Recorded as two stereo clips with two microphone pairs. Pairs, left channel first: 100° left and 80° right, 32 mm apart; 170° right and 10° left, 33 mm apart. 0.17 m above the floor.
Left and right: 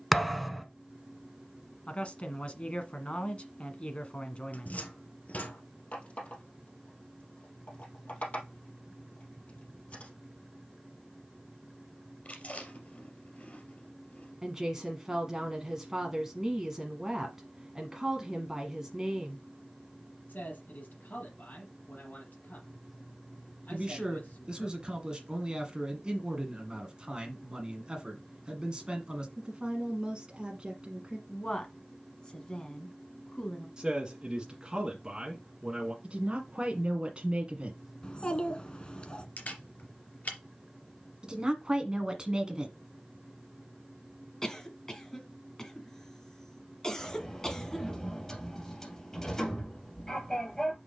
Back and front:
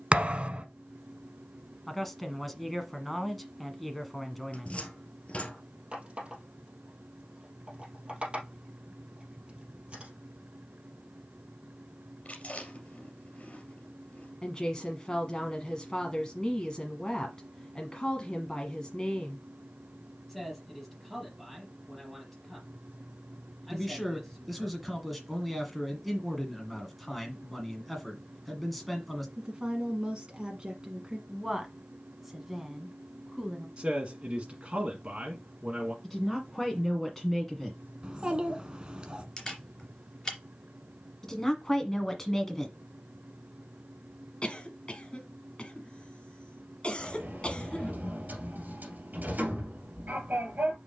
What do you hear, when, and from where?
0.1 s a thud: 15° left, 0.8 m
1.9 s a man speaking: 105° left, 1.2 m
4.5 s a cupboard door: 140° left, 1.4 m
5.9 s a running tap: 70° left, 3 m
12.2 s chewing: 145° left, 2.5 m
14.4 s a woman speaking: 125° right, 1.1 m
20.3 s a man speaking: 115° left, 3.5 m
23.7 s a man speaking: 80° right, 1.6 m
29.4 s a woman speaking: 35° right, 1.3 m
31.3 s a woman speaking: 80° left, 1.2 m
33.8 s a man speaking: 25° right, 1.4 m
36.0 s a woman speaking: 90° right, 1.6 m
38.0 s a child speaking: 60° left, 1.4 m
39.4 s a camera shutter: 125° left, 3 m
41.2 s a woman speaking: 100° right, 1.5 m
44.4 s a cough: 165° left, 1.3 m
47.0 s a sliding door: 30° left, 2.5 m